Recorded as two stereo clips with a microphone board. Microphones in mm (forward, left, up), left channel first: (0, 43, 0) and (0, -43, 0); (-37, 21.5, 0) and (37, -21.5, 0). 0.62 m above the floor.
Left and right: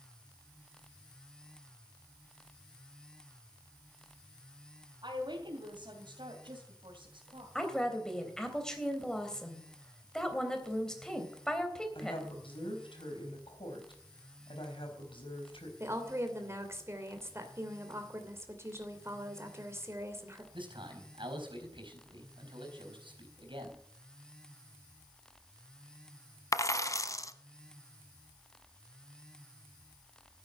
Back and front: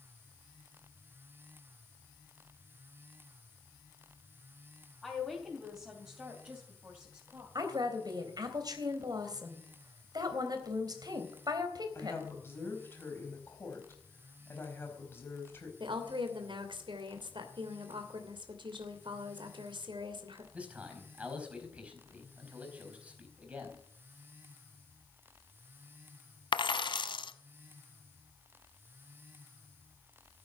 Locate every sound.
5.0 s a woman speaking: 120° right, 3 m; by 7.5 s 90° right, 3 m
7.5 s a woman speaking: 10° left, 3 m
11.9 s a woman speaking: 85° left, 4.5 m
15.8 s a woman speaking: 30° right, 3 m
20.5 s a man speaking: 105° right, 4.5 m
26.5 s a dropped coin: 140° left, 0.8 m